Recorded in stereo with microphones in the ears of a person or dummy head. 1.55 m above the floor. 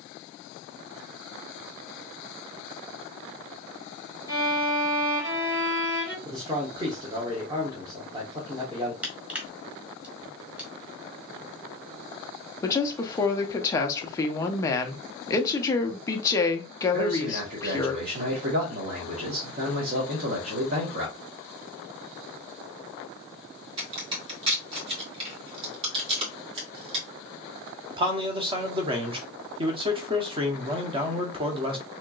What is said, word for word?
The strong priest had already armed himself by plucking up a young... But just before the catastrophe, one man, Integer Biche Galeries, after graduation, I had forgotten the languages, found myself intellectually bankrupt. Upon the other side of the range, he would search for a stream running downward toward the west.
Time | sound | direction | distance
4.3 | a violin | 15° right (ahead or behind) | 2.5 m
6.2 | a man speaking | 20° right (ahead or behind) | 1.1 m
9.0 | crushing | 10° right (ahead or behind) | 1.3 m
12.6 | a woman speaking | 15° left (ahead or behind) | 0.8 m
16.9 | a man speaking | 50° right (ahead or behind) | 1.3 m
23.8 | a crack | 25° right (ahead or behind) | 1.7 m
27.9 | a man speaking | 30° right (ahead or behind) | 0.9 m